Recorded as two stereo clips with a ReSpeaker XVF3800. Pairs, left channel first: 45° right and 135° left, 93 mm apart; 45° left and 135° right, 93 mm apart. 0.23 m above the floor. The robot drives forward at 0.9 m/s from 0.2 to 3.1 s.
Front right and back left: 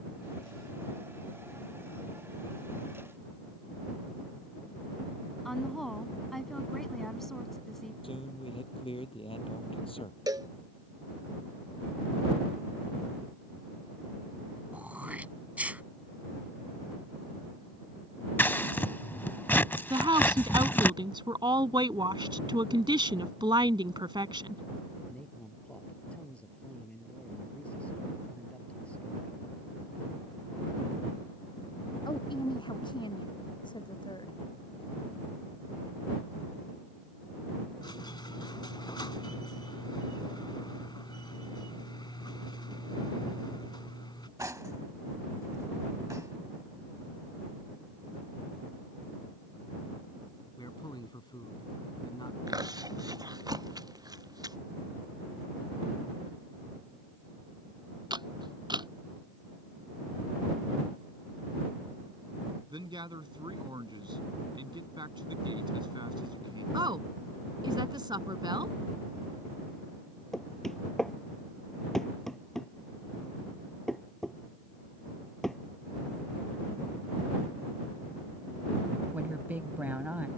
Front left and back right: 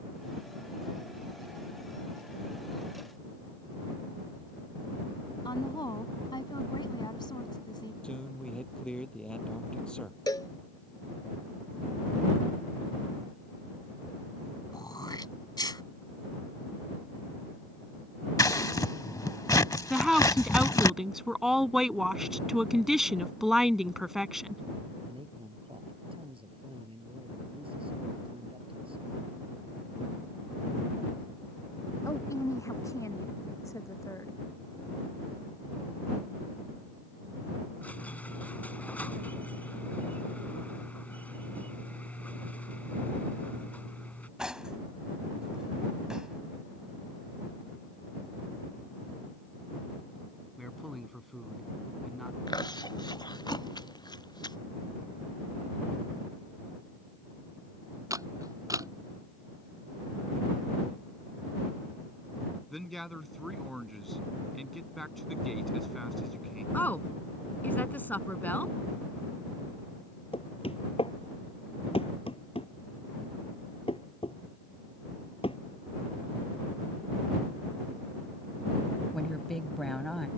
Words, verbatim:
On the whole, I feel greatly out of sorts this evening. Soon we had cleared the anarchic circle. The house and outbuildings were all whitewashed to a condition of blinding perfection. "Oh, Annie, how can you?" said the third. We are pulling for food, and not... Then gather three oranges and get back to the gate as fast as you can. Oh, is that the supper bell? When her big brown eyes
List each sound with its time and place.
5.5 s a woman speaking: 40° left
8.0 s a man speaking: 35° right
10.3 s a cowbell: 90° left
14.7 s throat clearing: 65° left
18.4 s scissors: 10° left
19.9 s a woman speaking: 140° left
25.1 s a man speaking: 125° right
32.0 s a woman speaking: 15° right
37.8 s a squeak: 25° right
44.4 s cutlery clinking: 150° left
50.6 s a man speaking: 45° right
52.5 s chewing: 85° left
58.1 s a camera shutter: 170° left
62.7 s a man speaking: 130° left
66.7 s a woman speaking: 110° left
70.3 s knocking: 40° left
79.1 s a woman speaking: 125° left